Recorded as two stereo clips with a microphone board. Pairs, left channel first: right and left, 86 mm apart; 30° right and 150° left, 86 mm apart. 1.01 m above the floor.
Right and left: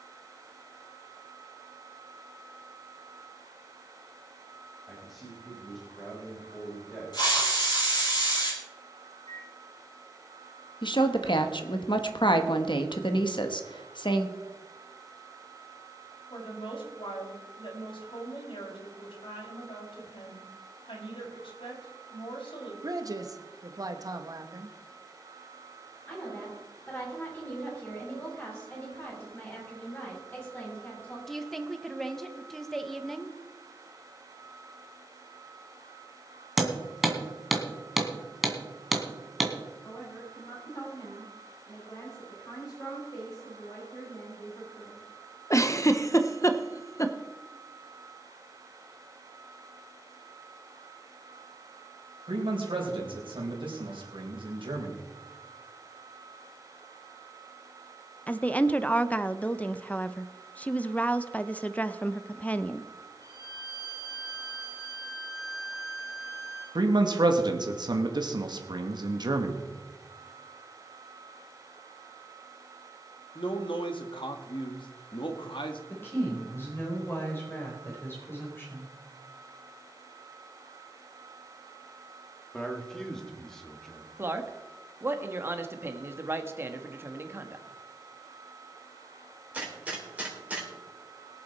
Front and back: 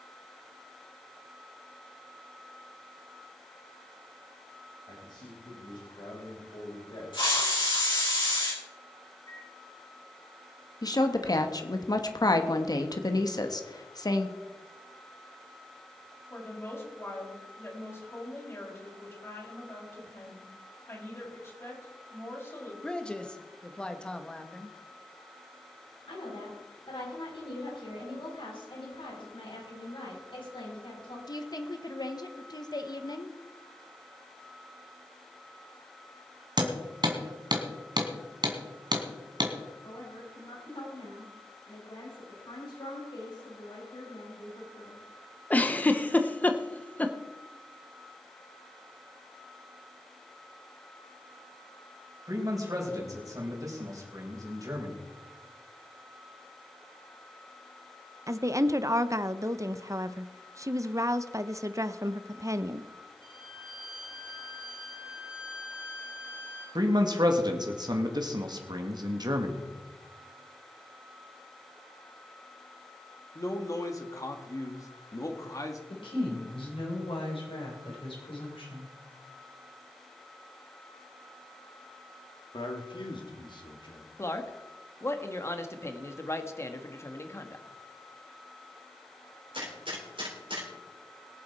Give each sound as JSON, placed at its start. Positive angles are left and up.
{"t": 4.9, "sound": "a man speaking", "azimuth_deg": -10, "distance_m": 5.0}
{"t": 7.1, "sound": "a hiss", "azimuth_deg": -55, "distance_m": 5.5}
{"t": 9.3, "sound": "a microwave", "azimuth_deg": -75, "distance_m": 7.0}
{"t": 10.8, "sound": "a woman speaking", "azimuth_deg": -70, "distance_m": 1.2}
{"t": 16.3, "sound": "a woman speaking", "azimuth_deg": -90, "distance_m": 4.5}
{"t": 22.8, "sound": "a man speaking", "azimuth_deg": 50, "distance_m": 1.3}
{"t": 26.1, "sound": "a woman speaking", "azimuth_deg": -25, "distance_m": 7.5}
{"t": 31.3, "sound": "a woman speaking", "azimuth_deg": -5, "distance_m": 1.1}
{"t": 36.6, "sound": "hammering", "azimuth_deg": 180, "distance_m": 1.9}
{"t": 39.8, "sound": "a woman speaking", "azimuth_deg": -50, "distance_m": 6.0}
{"t": 45.5, "sound": "a giggle", "azimuth_deg": -90, "distance_m": 0.8}
{"t": 52.3, "sound": "a man speaking", "azimuth_deg": 100, "distance_m": 4.5}
{"t": 58.3, "sound": "a woman speaking", "azimuth_deg": -160, "distance_m": 0.5}
{"t": 63.2, "sound": "a violin", "azimuth_deg": -40, "distance_m": 4.5}
{"t": 66.8, "sound": "a man speaking", "azimuth_deg": 120, "distance_m": 1.5}
{"t": 73.3, "sound": "a man speaking", "azimuth_deg": -80, "distance_m": 1.8}
{"t": 75.9, "sound": "a woman speaking", "azimuth_deg": -25, "distance_m": 4.0}
{"t": 82.5, "sound": "a man speaking", "azimuth_deg": -5, "distance_m": 2.5}
{"t": 84.2, "sound": "a man speaking", "azimuth_deg": 30, "distance_m": 1.2}
{"t": 89.5, "sound": "a gunshot", "azimuth_deg": 165, "distance_m": 3.5}